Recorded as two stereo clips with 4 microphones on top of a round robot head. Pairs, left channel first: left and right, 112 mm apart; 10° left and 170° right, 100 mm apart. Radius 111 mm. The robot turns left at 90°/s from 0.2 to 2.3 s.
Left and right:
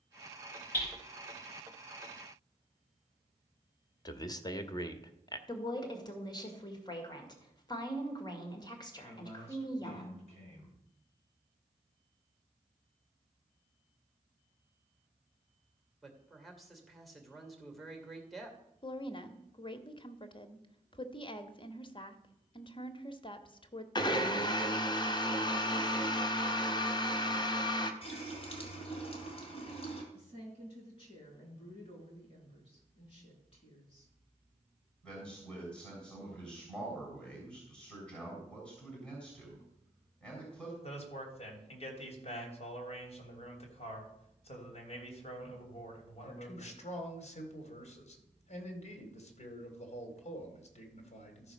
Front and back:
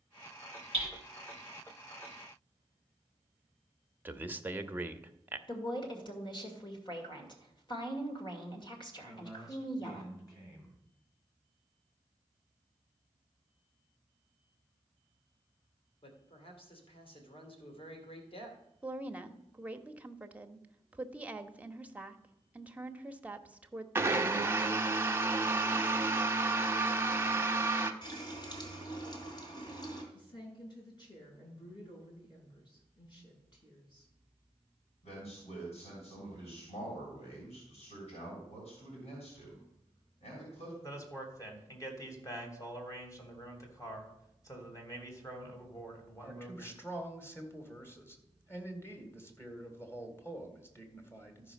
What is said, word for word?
To this they agreed. The wood is deliciously fragrant, fine in grain and texture, and Let's creamy yellow. end game. But perhaps this passage runs to a very great depth. Florina, greatly comforted, put the eggs in her sack and turned her steps towards the He sank into the chair and brooded over the embers and shed tears. Then Slid sent some of his smaller waves to search out what stood against him, and the cliff. Let us work then, and get these bags all arranged on the rim of the car, so that they may be thrown overboard at one Are two movement. strong, simple verses, and indeed the spirit of the whole poem is dignified and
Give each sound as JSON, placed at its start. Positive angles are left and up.
{"t": 0.7, "sound": "hammering", "azimuth_deg": 170, "distance_m": 5.0}
{"t": 4.0, "sound": "a man speaking", "azimuth_deg": 125, "distance_m": 1.0}
{"t": 5.5, "sound": "a woman speaking", "azimuth_deg": 40, "distance_m": 2.0}
{"t": 9.0, "sound": "a man speaking", "azimuth_deg": 65, "distance_m": 7.0}
{"t": 16.0, "sound": "a man speaking", "azimuth_deg": 0, "distance_m": 2.5}
{"t": 18.8, "sound": "a woman speaking", "azimuth_deg": 115, "distance_m": 1.1}
{"t": 23.9, "sound": "a blender", "azimuth_deg": 125, "distance_m": 1.2}
{"t": 28.0, "sound": "a running tap", "azimuth_deg": 55, "distance_m": 2.5}
{"t": 30.1, "sound": "a woman speaking", "azimuth_deg": 50, "distance_m": 6.0}
{"t": 35.0, "sound": "a man speaking", "azimuth_deg": 10, "distance_m": 4.0}
{"t": 40.8, "sound": "a man speaking", "azimuth_deg": 65, "distance_m": 3.0}
{"t": 46.2, "sound": "a man speaking", "azimuth_deg": 75, "distance_m": 2.5}